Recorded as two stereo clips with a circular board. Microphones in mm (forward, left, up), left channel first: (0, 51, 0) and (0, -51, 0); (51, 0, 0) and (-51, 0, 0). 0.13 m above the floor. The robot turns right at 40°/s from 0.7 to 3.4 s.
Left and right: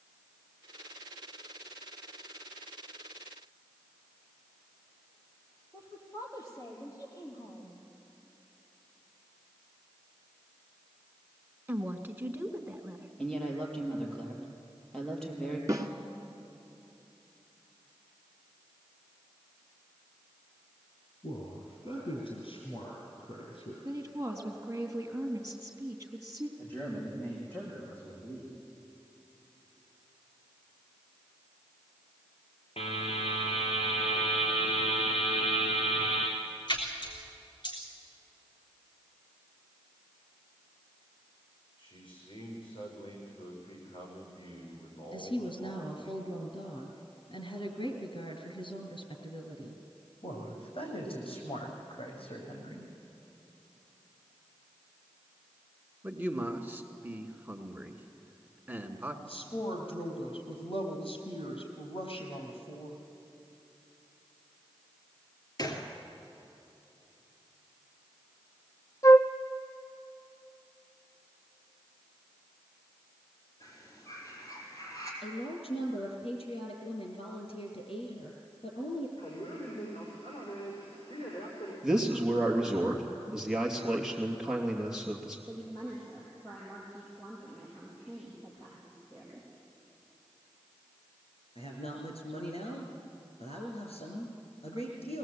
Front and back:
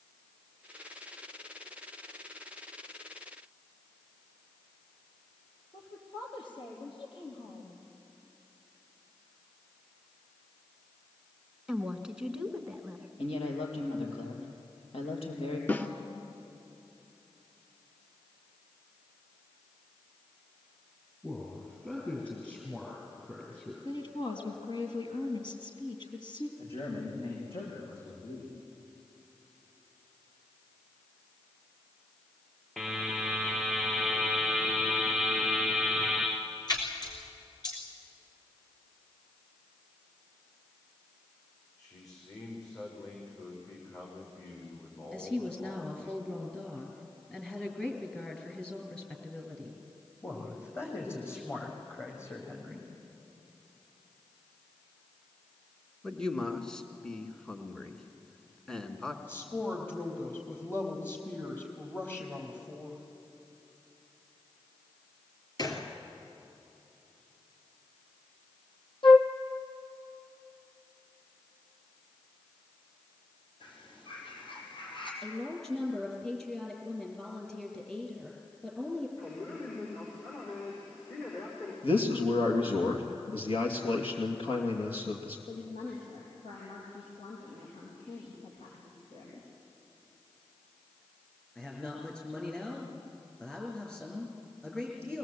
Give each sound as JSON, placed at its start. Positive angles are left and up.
{"t": 5.7, "sound": "a woman speaking", "azimuth_deg": 35, "distance_m": 5.0}
{"t": 11.7, "sound": "a woman speaking", "azimuth_deg": -110, "distance_m": 1.3}
{"t": 13.2, "sound": "a woman speaking", "azimuth_deg": 5, "distance_m": 4.5}
{"t": 15.7, "sound": "a snare drum", "azimuth_deg": -60, "distance_m": 1.7}
{"t": 21.2, "sound": "a man speaking", "azimuth_deg": 75, "distance_m": 4.0}
{"t": 23.9, "sound": "a woman speaking", "azimuth_deg": -35, "distance_m": 3.5}
{"t": 26.6, "sound": "a man speaking", "azimuth_deg": 15, "distance_m": 7.5}
{"t": 32.8, "sound": "a buzzer", "azimuth_deg": 85, "distance_m": 3.5}
{"t": 36.7, "sound": "a splash", "azimuth_deg": 45, "distance_m": 3.5}
{"t": 41.8, "sound": "a man speaking", "azimuth_deg": 55, "distance_m": 7.5}
{"t": 45.1, "sound": "a woman speaking", "azimuth_deg": 80, "distance_m": 3.0}
{"t": 50.2, "sound": "a man speaking", "azimuth_deg": 65, "distance_m": 6.0}
{"t": 56.0, "sound": "a man speaking", "azimuth_deg": -70, "distance_m": 1.4}
{"t": 59.2, "sound": "a woman speaking", "azimuth_deg": 70, "distance_m": 4.0}
{"t": 65.6, "sound": "a gunshot", "azimuth_deg": 45, "distance_m": 2.5}
{"t": 69.0, "sound": "a flute", "azimuth_deg": 35, "distance_m": 1.0}
{"t": 73.6, "sound": "a bird", "azimuth_deg": 35, "distance_m": 4.0}
{"t": 75.2, "sound": "a woman speaking", "azimuth_deg": 85, "distance_m": 3.5}
{"t": 79.2, "sound": "a man speaking", "azimuth_deg": 55, "distance_m": 5.5}
{"t": 81.8, "sound": "a man speaking", "azimuth_deg": -5, "distance_m": 3.0}
{"t": 85.5, "sound": "a woman speaking", "azimuth_deg": 5, "distance_m": 6.0}
{"t": 91.5, "sound": "a man speaking", "azimuth_deg": 80, "distance_m": 5.5}